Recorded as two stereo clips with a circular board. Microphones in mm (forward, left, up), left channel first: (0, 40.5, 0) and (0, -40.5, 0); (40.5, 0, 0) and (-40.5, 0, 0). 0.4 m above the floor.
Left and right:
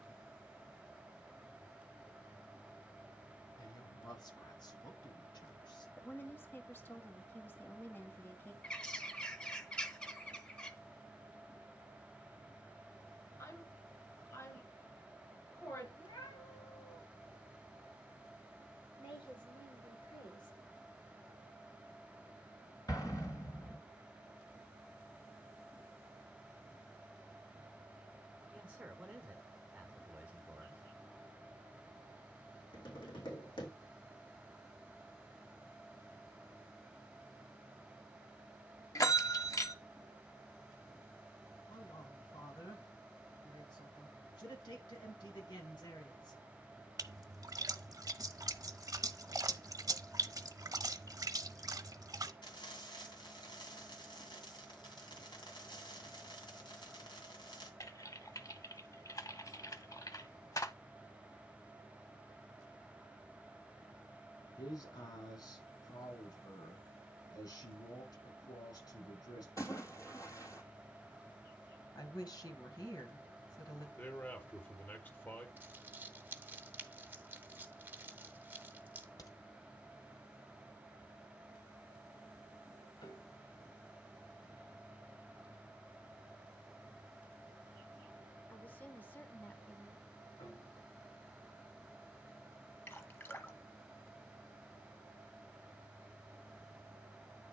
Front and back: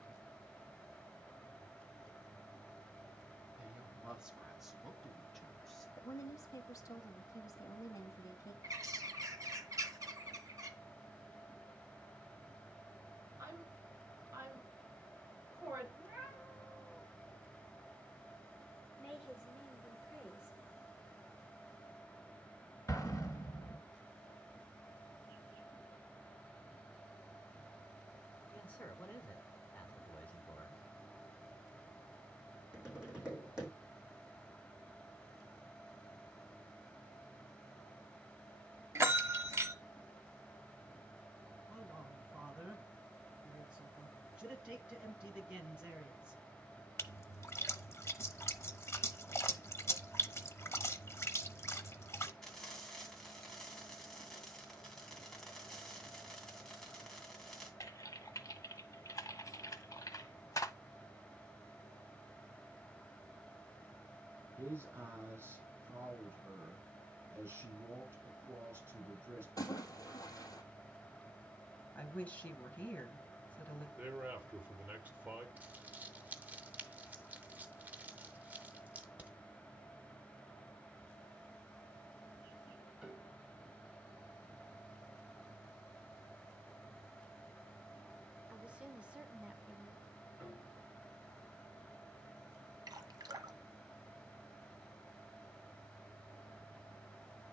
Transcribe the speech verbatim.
And muskrats looked at each other. But when the newspapers told him he was the only man for the occasion, I'm, I'm, Cord. May his name be praised. Yes, sir. What is it? Asked the boys in chorus. How long, Father? Should it take to empty the gens areas? His eyes followed her as she walked across to the dress. I wish she were here, said Olivia. Thereafter, for the next five. I will soon ascertain that for you.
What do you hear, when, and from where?
3.6 s a woman speaking: 115° left, 1.9 m; by 5.9 s 85° left, 3 m
6.0 s a woman speaking: 30° left, 1.4 m
8.6 s a bird: 165° left, 1.1 m
13.4 s a woman speaking: 135° left, 2.5 m
16.0 s a cat meowing: 120° left, 7 m
19.0 s a woman speaking: 100° left, 6.5 m
22.9 s an explosion: 55° left, 2.5 m
28.5 s a man speaking: 40° right, 1.3 m
32.7 s tapping: 105° left, 5 m
39.0 s a bell: 130° left, 0.9 m
41.7 s a man speaking: 105° left, 4 m
47.0 s a splash: 50° right, 0.7 m
52.4 s frying: 85° left, 2.5 m
57.8 s typing on a keyboard: 45° left, 0.6 m
64.6 s a man speaking: 125° left, 5.5 m
69.6 s a splash: 45° left, 2 m
72.0 s a woman speaking: 70° left, 2 m
74.0 s a man speaking: 130° left, 1.4 m
75.6 s crumpling: 130° right, 1.0 m
79.2 s a crack: 115° left, 1.3 m
83.0 s a piano: 100° left, 1.4 m
88.5 s a woman speaking: 125° left, 0.8 m
90.4 s a piano: 90° left, 5 m
92.9 s dripping: 150° left, 1.0 m